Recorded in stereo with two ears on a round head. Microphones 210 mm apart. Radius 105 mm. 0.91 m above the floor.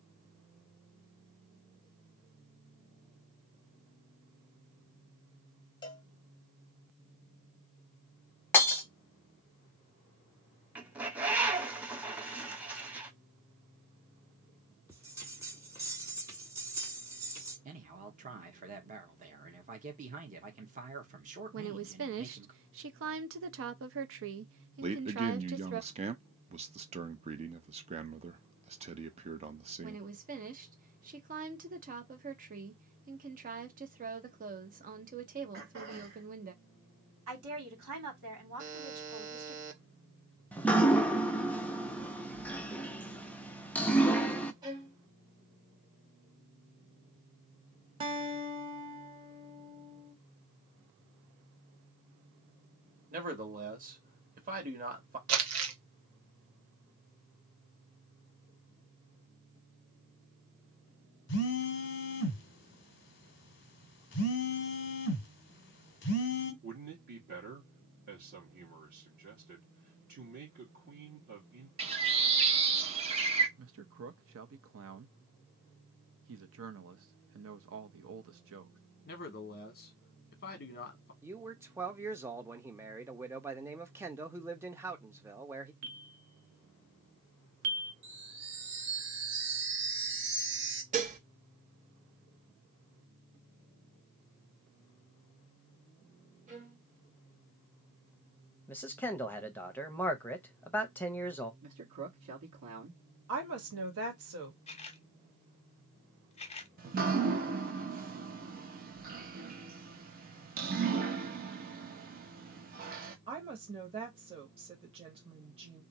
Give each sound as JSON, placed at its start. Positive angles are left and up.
{"t": 5.8, "sound": "a cowbell", "side_deg": 20, "distance_m": 0.7}
{"t": 8.5, "sound": "breaking glass", "side_deg": 10, "distance_m": 0.8}
{"t": 10.8, "sound": "a bird", "side_deg": -5, "distance_m": 0.7}
{"t": 14.9, "sound": "a bell", "side_deg": -10, "distance_m": 1.4}
{"t": 17.6, "sound": "a man speaking", "side_deg": -35, "distance_m": 1.0}
{"t": 21.5, "sound": "a woman speaking", "side_deg": -60, "distance_m": 0.7}
{"t": 24.8, "sound": "a man speaking", "side_deg": -30, "distance_m": 0.6}
{"t": 29.8, "sound": "a woman speaking", "side_deg": -35, "distance_m": 0.9}
{"t": 35.5, "sound": "throat clearing", "side_deg": -65, "distance_m": 1.9}
{"t": 37.3, "sound": "a woman speaking", "side_deg": -75, "distance_m": 2.0}
{"t": 38.6, "sound": "a buzzer", "side_deg": -35, "distance_m": 0.6}
{"t": 40.5, "sound": "dripping", "side_deg": 5, "distance_m": 0.5}
{"t": 44.6, "sound": "a violin", "side_deg": -15, "distance_m": 1.0}
{"t": 48.0, "sound": "a guitar", "side_deg": -20, "distance_m": 0.9}
{"t": 53.1, "sound": "a man speaking", "side_deg": -35, "distance_m": 1.3}
{"t": 55.3, "sound": "crumpling", "side_deg": -65, "distance_m": 1.1}
{"t": 61.3, "sound": "a phone buzzing", "side_deg": 55, "distance_m": 0.9}
{"t": 66.6, "sound": "a man speaking", "side_deg": -45, "distance_m": 1.4}
{"t": 71.8, "sound": "a bird", "side_deg": -25, "distance_m": 0.8}
{"t": 73.6, "sound": "a man speaking", "side_deg": -60, "distance_m": 0.8}
{"t": 79.0, "sound": "a man speaking", "side_deg": 45, "distance_m": 0.9}
{"t": 81.2, "sound": "a man speaking", "side_deg": -10, "distance_m": 0.7}
{"t": 85.8, "sound": "a bell", "side_deg": -70, "distance_m": 0.8}
{"t": 88.0, "sound": "a chime", "side_deg": -60, "distance_m": 1.6}
{"t": 90.9, "sound": "dishes clattering", "side_deg": -35, "distance_m": 1.1}
{"t": 96.5, "sound": "a violin", "side_deg": -35, "distance_m": 1.4}
{"t": 98.7, "sound": "a man speaking", "side_deg": 10, "distance_m": 0.7}
{"t": 101.6, "sound": "a man speaking", "side_deg": -70, "distance_m": 1.6}
{"t": 103.3, "sound": "a woman speaking", "side_deg": -65, "distance_m": 1.6}
{"t": 104.7, "sound": "a camera shutter", "side_deg": 25, "distance_m": 0.7}
{"t": 106.8, "sound": "dripping", "side_deg": -40, "distance_m": 0.9}
{"t": 113.3, "sound": "a woman speaking", "side_deg": -25, "distance_m": 1.2}